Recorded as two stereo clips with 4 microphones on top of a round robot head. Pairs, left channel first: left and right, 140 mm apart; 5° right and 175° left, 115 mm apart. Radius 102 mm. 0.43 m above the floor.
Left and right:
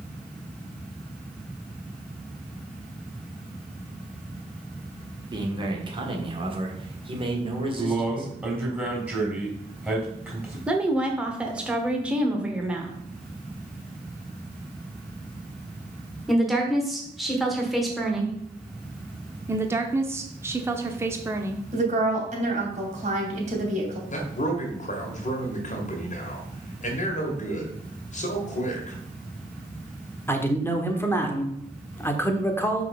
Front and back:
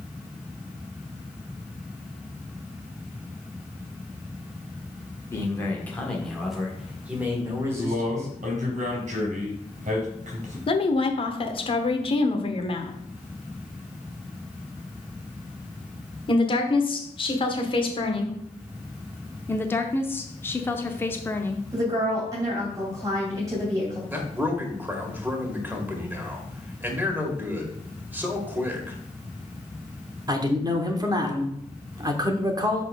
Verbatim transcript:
Being very cunning, however, he made no resistance. The long underground journey had completed. Let me wipe off that strawberry jam over your mouth. In the darkness, she felt her face burning. In the darkness, she felt her face burning. The girl and their uncle climbed into the vehicle. That Rogan crowd's running the company now, and they're no good. So quick. I didn't know him from Adam. I couldn't recall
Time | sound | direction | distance
5.3 | a man speaking | 55° right | 1.7 m
7.8 | a man speaking | 170° right | 4 m
10.7 | a woman speaking | 10° right | 1.1 m
16.3 | a woman speaking | straight ahead | 1.4 m
19.5 | a woman speaking | 45° right | 0.7 m
21.7 | a woman speaking | 120° right | 2.5 m
24.1 | a man speaking | 100° left | 2.0 m
30.3 | a man speaking | 155° left | 1.3 m